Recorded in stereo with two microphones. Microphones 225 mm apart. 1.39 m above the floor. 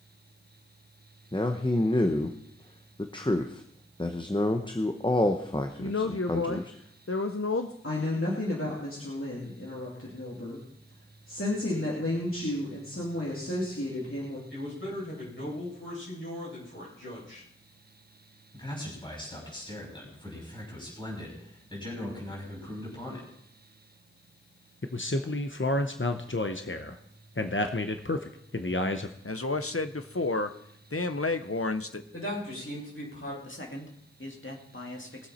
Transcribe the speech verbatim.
Now he knew the truth that is known to all fighters. You know, dear boy, there was an old... I know nothing about Mister Lin, interrupted Milburn, sensing that Ling Chu in some way associated him with... It was better to have a noble for a signor than for a judge. Passers-by stopped to stare at them, for the effect was splendid. The general could not have improved upon it. It was simply Florence Mountjoy's hair, and that made it perfect in the eyes of... As I said before, damn leghorns that... The doctor seemed to be part of the second, his death by asphyxiation.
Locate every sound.
1.3 s a man speaking: 20° left (ahead or behind), 0.8 m
5.8 s a woman speaking: 80° left, 0.7 m
7.8 s a woman speaking: 70° left (ahead or behind), 2.5 m
14.5 s a man speaking: 60° left (ahead or behind), 6.5 m
18.5 s a man speaking: 25° left (ahead or behind), 5.5 m
24.8 s a man speaking: 60° left (ahead or behind), 0.8 m
29.2 s a man speaking: 80° left, 0.9 m
32.1 s a man speaking: 75° left (ahead or behind), 7 m
33.4 s a man speaking: 60° left (ahead or behind), 2 m